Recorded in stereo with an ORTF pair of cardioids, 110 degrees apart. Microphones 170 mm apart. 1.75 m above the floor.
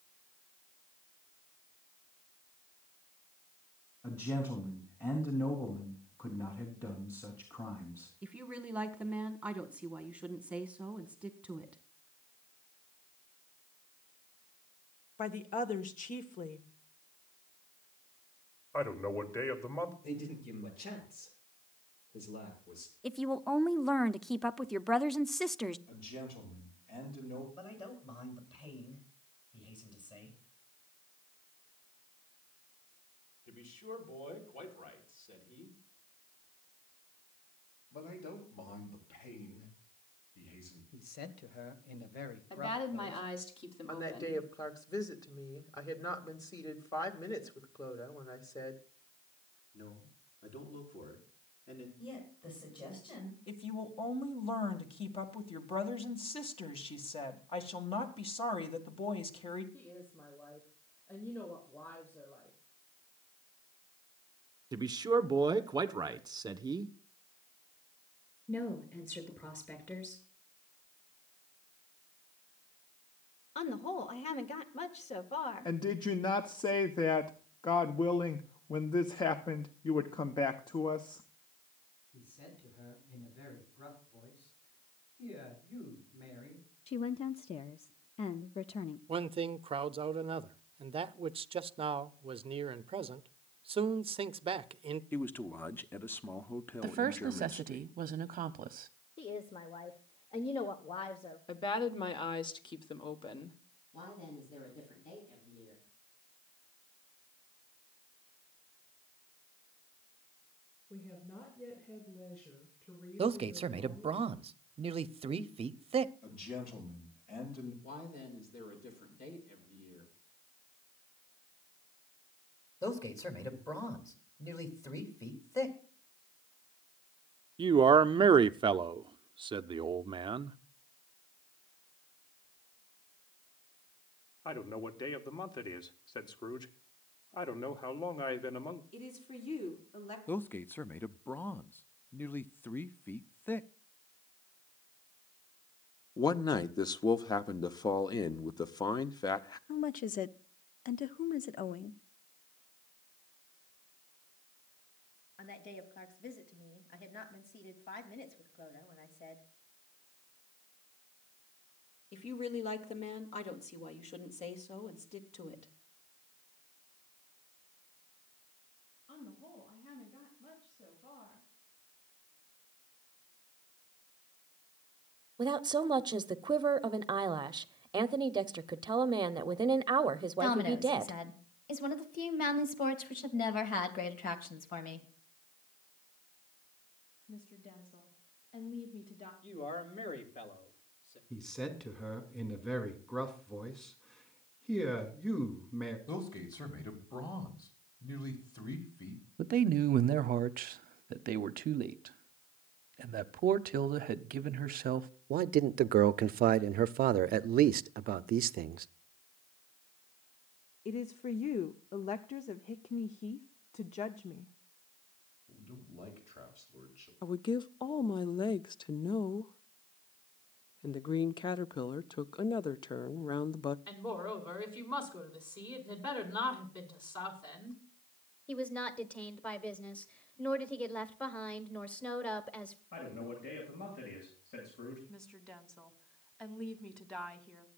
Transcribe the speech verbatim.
A gentleman and a nobleman could not have done such crimes. If you really like the man, I don't see why you shouldn't say so and stick to it. By the others chiefly. I don't know what day of the month. They didn't give him a chance. His laugh was... If you will only learn to keep up with your brothers and sisters... A gentleman and a noble... But I don't mind the pain, he hastened to say. To be sure, boy, quite right, said he. But I don't mind the pain, he hastened. He said to her in a very I batted my eyes to keep them open. On that day of Clark's visit to me, I had not been seated five minutes with Clodagh when I said, No, I don't look for it. And it... Yet the suggestion... If you will only learn to keep up with your brothers and sisters, she said, I shall not be sorry that the boy is carried... He is my wife, and you know what wives are like. To be sure, boy, quite right, said he. No, answered the prospectors. On the whole, I haven't got much so far. And did you not say that, God willing, when this happened, you would come back to us? He said to her in a very gruff voice, Yeah, you, Mary. She went downstairs, and, returning, one thing crowds out another, and that which just now was near and present soon sinks back in. He was to lodge at a small hotel. The first necessity was an accomplice. She is my wife, and you know what wives are. I batted my eyes to keep them open. Why then is there a different date every year? We have not yet had leisure to read. Those gates are made of bronze, nearly three feet thick. A gentleman and an... Why then is there a different date every year? Those gates are made of bronze, nearly three feet thick. You are a merry fellow, said the old man. I don't know what day of the month it is, said Scrooge. I don't know how long I have been among... It is for you, elect... Those gates are made of bronze, nearly three feet thick. One night this wolf happened to fall in with a fine fat... How much is it, and to whom is it owing? On that day of Clark's visit to me, I had not been seated five minutes with Clodagh when I said... If you really like the man, I don't see why you shouldn't say so and stick to it. On the whole, I haven't got much so far. Without so much as the quiver of an eyelash, Anthony Dexter could tell a man that within an hour his wife Dominoes, would be dead. He said, is one of the few manly sports which have never had great attractions for me. Mister Denzil, and leave me to die. You are a merry fellow, said he said to her in a very gruff voice. Here, you, Mary. Those gates are made of bronze, nearly three feet. But they knew in their hearts that they were too late, and that poor Tilda had given herself. Why didn't the girl confide in her father at least about these things? It is for you, electors of Hickney Heath, to judge me. We don't like traps, lordship. I would give all my legs to know. And the green caterpillar took another turn round the butt. And moreover, if you must go to the sea, it had better not have been to Southend. He was not detained by business, nor did he get left behind, nor snowed up as... I don't know what day of the month it is, said Scrooge. Mister Denzil, and leave me to die here.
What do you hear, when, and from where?
4.0 s a man speaking: 15° left, 3.5 m
8.2 s a woman speaking: 10° right, 1.6 m
15.2 s a woman speaking: 50° left, 1.7 m
18.7 s a man speaking: 20° left, 2.5 m
20.0 s a man speaking: 70° left, 7.5 m
23.0 s a woman speaking: straight ahead, 0.8 m
25.9 s a man speaking: 65° left, 9.5 m
27.5 s a man speaking: 30° left, 7.5 m
33.5 s a man speaking: 50° left, 4 m
37.9 s a man speaking: 60° left, 3 m
40.9 s a man speaking: 70° left, 1.8 m
42.5 s a woman speaking: 35° left, 3.5 m
43.9 s a woman speaking: 20° left, 2 m
49.7 s a man speaking: 45° left, 5 m
52.0 s a woman speaking: 30° left, 8.5 m
53.5 s a woman speaking: 35° left, 2 m
59.7 s a woman speaking: 15° left, 8.5 m
64.7 s a man speaking: 25° right, 1.2 m
68.5 s a woman speaking: 15° left, 7 m
73.5 s a woman speaking: 40° left, 1.9 m
75.7 s a woman speaking: 30° left, 1.0 m
82.1 s a man speaking: 35° left, 10 m
86.9 s a woman speaking: 35° left, 0.6 m
89.1 s a man speaking: 35° right, 0.7 m
95.1 s a man speaking: 10° left, 1.0 m
96.8 s a woman speaking: 50° right, 0.8 m
99.2 s a woman speaking: 35° left, 1.3 m
101.5 s a woman speaking: 30° left, 1.4 m
103.9 s a woman speaking: 55° left, 10 m
110.9 s a woman speaking: 15° left, 5.5 m
113.2 s a man speaking: 35° right, 0.9 m
116.2 s a man speaking: 60° left, 9.5 m
117.8 s a woman speaking: 65° left, 7 m
122.8 s a man speaking: 20° left, 3 m
127.6 s a man speaking: 30° right, 0.6 m
134.4 s a man speaking: 25° left, 1.4 m
138.9 s a woman speaking: 45° left, 5 m
140.3 s a man speaking: 10° left, 0.6 m
146.2 s a man speaking: 25° left, 0.9 m
149.7 s a woman speaking: 55° left, 0.7 m
155.4 s a woman speaking: 60° left, 3.5 m
162.1 s a woman speaking: 40° left, 2 m
169.1 s a woman speaking: 50° left, 8 m
175.4 s a woman speaking: 25° right, 0.9 m
180.4 s a woman speaking: 55° left, 2 m
187.3 s a woman speaking: 55° left, 2.5 m
189.4 s a man speaking: 50° left, 3 m
191.3 s a man speaking: 5° left, 2.5 m
196.1 s a man speaking: 25° left, 4.5 m
199.4 s a man speaking: 60° right, 0.8 m
205.3 s a man speaking: 60° right, 0.6 m
210.8 s a woman speaking: 45° left, 0.8 m
215.5 s a man speaking: 45° left, 7.5 m
217.2 s a woman speaking: 25° left, 0.5 m
223.9 s a woman speaking: 25° left, 5 m
228.5 s a woman speaking: 10° left, 1.6 m
232.9 s a man speaking: 70° left, 8.5 m
235.1 s a woman speaking: 5° left, 2.5 m